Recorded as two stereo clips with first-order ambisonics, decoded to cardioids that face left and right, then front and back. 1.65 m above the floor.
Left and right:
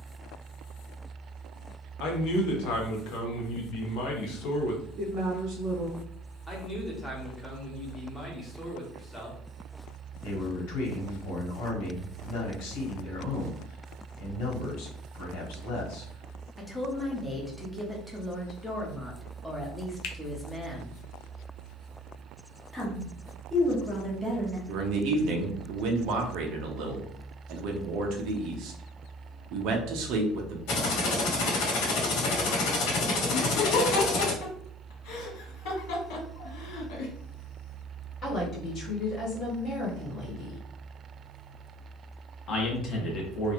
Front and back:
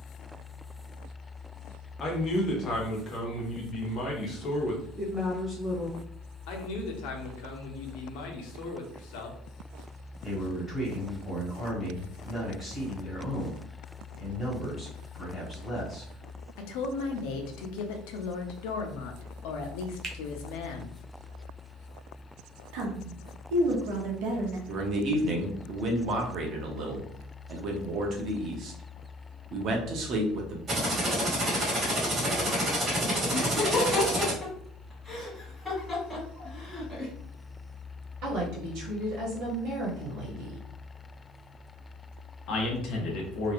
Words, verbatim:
I knew the time would come when you'd be mighty sore with... It matters little. I knew the time would come when you'd be mighty sore with yourself. They were retreating before an army not exceeding their own, in numbers perhaps less. I told my maid to give it to Lord Dorimont, or at least to his man. Come, you look rather better than... During the evening, the wind moderated a little, and went more to the east. We went to sleep with the... I like to be treated as an American lady. I intended it for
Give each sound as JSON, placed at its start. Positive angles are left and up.
{"t": 2.0, "sound": "a man speaking", "azimuth_deg": 60, "distance_m": 1.1}
{"t": 5.0, "sound": "a woman speaking", "azimuth_deg": -100, "distance_m": 0.8}
{"t": 6.5, "sound": "a man speaking", "azimuth_deg": 5, "distance_m": 0.9}
{"t": 10.2, "sound": "a man speaking", "azimuth_deg": 90, "distance_m": 1.4}
{"t": 16.6, "sound": "a woman speaking", "azimuth_deg": 5, "distance_m": 0.7}
{"t": 20.0, "sound": "a finger snap", "azimuth_deg": 105, "distance_m": 0.5}
{"t": 22.7, "sound": "a woman speaking", "azimuth_deg": -175, "distance_m": 1.1}
{"t": 24.7, "sound": "a man speaking", "azimuth_deg": -130, "distance_m": 0.8}
{"t": 30.7, "sound": "typing on a keyboard", "azimuth_deg": 115, "distance_m": 1.2}
{"t": 33.3, "sound": "laughter", "azimuth_deg": 75, "distance_m": 1.7}
{"t": 38.2, "sound": "a woman speaking", "azimuth_deg": 155, "distance_m": 1.4}
{"t": 42.5, "sound": "a man speaking", "azimuth_deg": 35, "distance_m": 1.2}